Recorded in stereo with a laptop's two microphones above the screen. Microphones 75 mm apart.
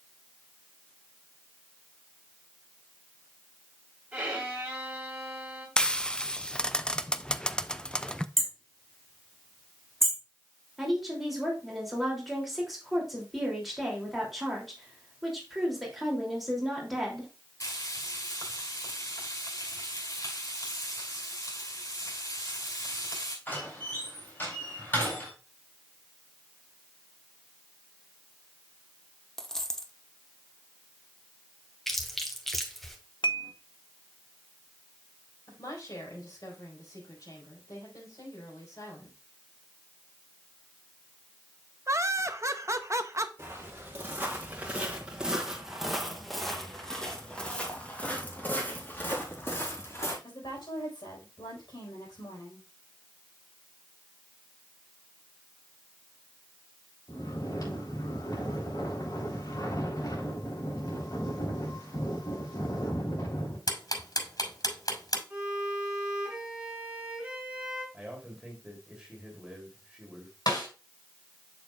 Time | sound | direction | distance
4.1 | a violin | 15° right (ahead or behind) | 3.5 m
5.8 | frying | 10° left (ahead or behind) | 0.5 m
8.4 | hammering | 5° left (ahead or behind) | 1.9 m
10.8 | a woman speaking | centre (ahead or behind) | 2.5 m
17.6 | frying | 45° left (ahead or behind) | 4.5 m
23.5 | a door slam | 25° left (ahead or behind) | 4 m
29.4 | a dropped coin | 5° left (ahead or behind) | 0.7 m
31.9 | chewing | 5° left (ahead or behind) | 1.9 m
33.2 | dishes clattering | 80° left | 1.1 m
35.5 | a woman speaking | 55° left (ahead or behind) | 4 m
41.9 | laughter | 40° right (ahead or behind) | 0.7 m
43.4 | footsteps | 35° right (ahead or behind) | 3 m
50.2 | a woman speaking | 80° left | 4.5 m
57.1 | snoring | 55° left (ahead or behind) | 3.5 m
63.7 | ticking | 55° left (ahead or behind) | 5.5 m
65.3 | a violin | 15° right (ahead or behind) | 2.5 m
67.9 | a man speaking | 10° right (ahead or behind) | 2.5 m
70.5 | a snare drum | 65° left (ahead or behind) | 5.5 m